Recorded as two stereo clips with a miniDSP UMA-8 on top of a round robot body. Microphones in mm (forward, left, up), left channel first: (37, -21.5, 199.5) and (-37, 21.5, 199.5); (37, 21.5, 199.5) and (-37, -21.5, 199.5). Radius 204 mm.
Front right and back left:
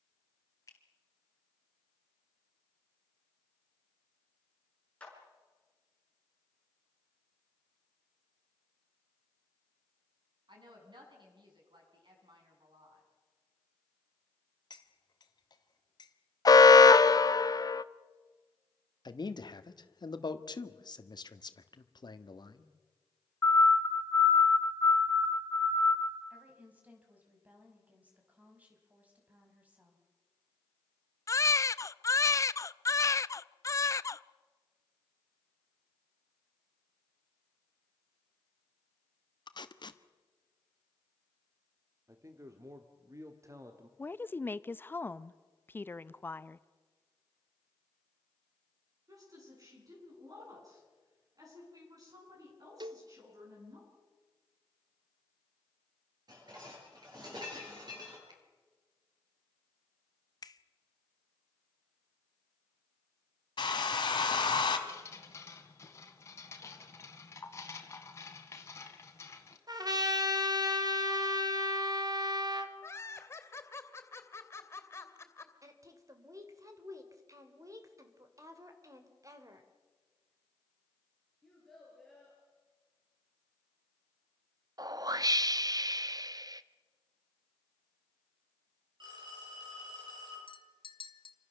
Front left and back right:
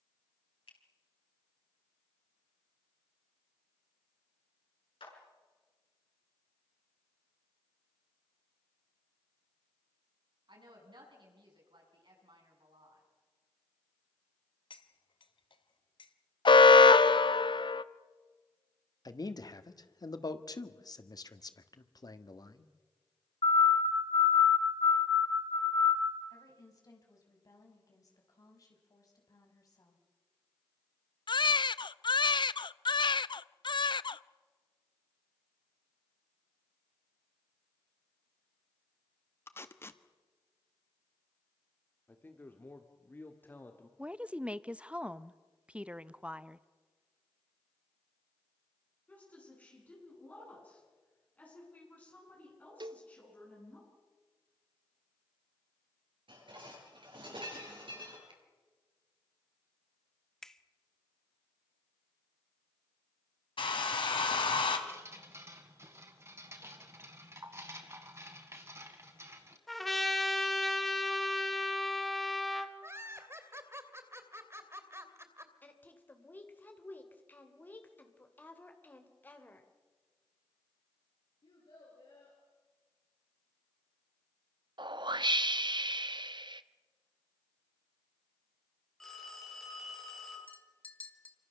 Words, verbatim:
I know of nothing in music like the F minor ballade. I mean to have it, and the boat too, said Mister Inspector, playing the line. Every instinct was rebelling against the calm she forced upon herself. I think there's more real talent. Where does he make his home? Peter inquired. Just as if she didn't love us, as if we were somebody else's children and not. And it takes them weeks and weeks and weeks and forever and ever. You go, girl.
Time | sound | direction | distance
0.7 | a finger snap | 25° left | 4 m
5.0 | a clap | 45° left | 7 m
10.5 | a woman speaking | straight behind | 6.5 m
14.7 | cutlery clinking | 10° left | 1.5 m
16.4 | an alarm | 15° left | 0.9 m
19.1 | a man speaking | 5° right | 1.7 m
23.4 | a siren | 35° left | 8.5 m
26.3 | a woman speaking | 80° left | 5 m
31.3 | a baby crying | 20° left | 0.7 m
39.5 | tape being pulled | 25° right | 1.4 m
42.1 | a man speaking | 95° left | 1.7 m
44.0 | a woman speaking | 80° right | 1.0 m
49.1 | a woman speaking | 105° left | 10 m
52.8 | a cowbell | straight behind | 1.1 m
56.3 | dishes clattering | 170° right | 8.5 m
58.3 | a finger snap | 170° right | 4 m
60.4 | a finger snap | 50° right | 1.4 m
63.6 | a hair dryer | 5° left | 2 m
64.9 | dripping | 90° right | 1.8 m
69.7 | a trumpet | 120° left | 2.5 m
72.8 | laughter | 90° right | 2.5 m
75.6 | a woman speaking | 100° left | 3 m
81.4 | a child speaking | 60° left | 7.5 m
84.8 | a whoosh | 170° right | 1.0 m
89.0 | a phone ringing | 115° left | 9 m
90.5 | a clink | 40° right | 2 m